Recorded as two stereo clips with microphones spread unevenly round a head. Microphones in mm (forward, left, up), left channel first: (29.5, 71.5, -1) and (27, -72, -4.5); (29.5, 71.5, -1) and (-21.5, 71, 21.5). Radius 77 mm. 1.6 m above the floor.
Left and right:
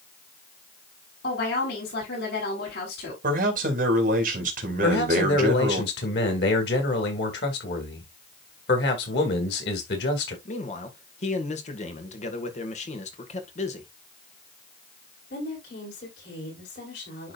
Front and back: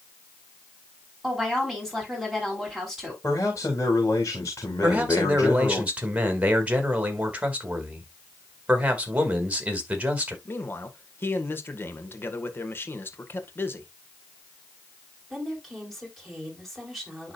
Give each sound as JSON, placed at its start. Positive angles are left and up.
{"t": 1.2, "sound": "a woman speaking", "azimuth_deg": 95, "distance_m": 4.5}
{"t": 3.2, "sound": "a man speaking", "azimuth_deg": -60, "distance_m": 3.0}
{"t": 4.8, "sound": "a man speaking", "azimuth_deg": 115, "distance_m": 2.5}
{"t": 10.4, "sound": "a man speaking", "azimuth_deg": 45, "distance_m": 1.9}
{"t": 15.3, "sound": "a woman speaking", "azimuth_deg": 95, "distance_m": 5.5}